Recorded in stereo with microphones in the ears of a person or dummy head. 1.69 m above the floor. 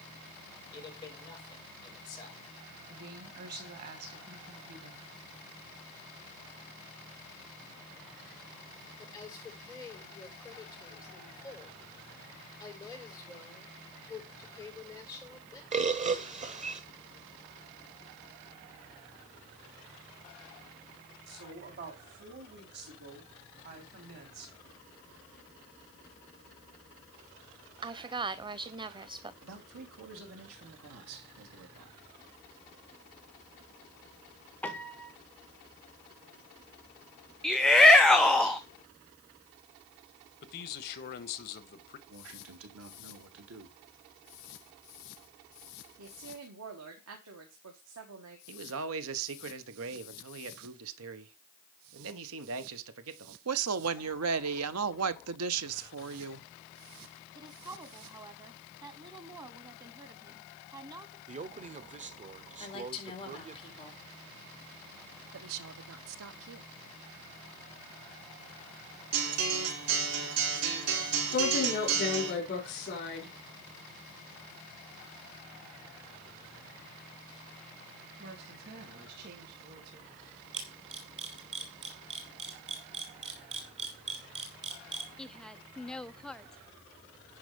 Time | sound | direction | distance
0.7 | a man speaking | 25° left (ahead or behind) | 6 m
2.9 | a woman speaking | 50° right (ahead or behind) | 2.5 m
9.0 | a woman speaking | 15° left (ahead or behind) | 7 m
15.7 | a bird | 35° right (ahead or behind) | 1.0 m
21.3 | a woman speaking | 50° right (ahead or behind) | 3 m
27.8 | a woman speaking | 20° right (ahead or behind) | 0.8 m
29.4 | a man speaking | 75° right (ahead or behind) | 2.5 m
34.6 | a piano | 5° left (ahead or behind) | 1.3 m
37.4 | a shout | centre (ahead or behind) | 0.9 m
40.4 | a man speaking | 55° left (ahead or behind) | 1.3 m
42.1 | a man speaking | 70° right (ahead or behind) | 2 m
46.0 | a woman speaking | 75° right (ahead or behind) | 1.9 m
48.5 | a man speaking | 80° right | 1.3 m
53.5 | a woman speaking | 75° right (ahead or behind) | 0.8 m
57.4 | a woman speaking | 20° right (ahead or behind) | 1.0 m
61.3 | a man speaking | 35° right (ahead or behind) | 0.7 m
62.6 | a woman speaking | 30° left (ahead or behind) | 3.5 m
65.3 | a woman speaking | 70° right (ahead or behind) | 1.0 m
69.1 | a guitar | 75° right (ahead or behind) | 3.5 m
71.3 | a woman speaking | 50° left (ahead or behind) | 4.5 m
78.2 | a woman speaking | 60° right (ahead or behind) | 2 m
80.5 | a camera shutter | 20° right (ahead or behind) | 1.5 m
85.2 | a woman speaking | 5° left (ahead or behind) | 0.7 m